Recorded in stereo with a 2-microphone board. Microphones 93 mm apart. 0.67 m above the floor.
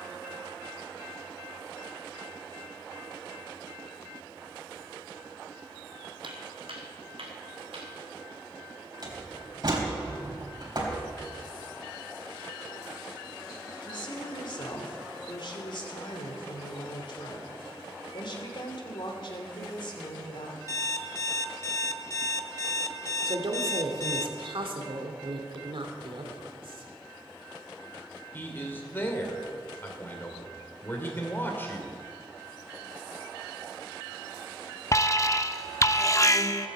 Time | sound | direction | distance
6.2 | footsteps | 60° right (ahead or behind) | 1.7 m
9.0 | a door slam | 50° right (ahead or behind) | 3.5 m
13.8 | a woman speaking | 60° left (ahead or behind) | 2.5 m
20.7 | an alarm clock | 40° left (ahead or behind) | 1.2 m
23.2 | a woman speaking | 65° right (ahead or behind) | 1.9 m
28.3 | a man speaking | 25° left (ahead or behind) | 2.5 m
34.9 | an alarm | 35° left (ahead or behind) | 0.6 m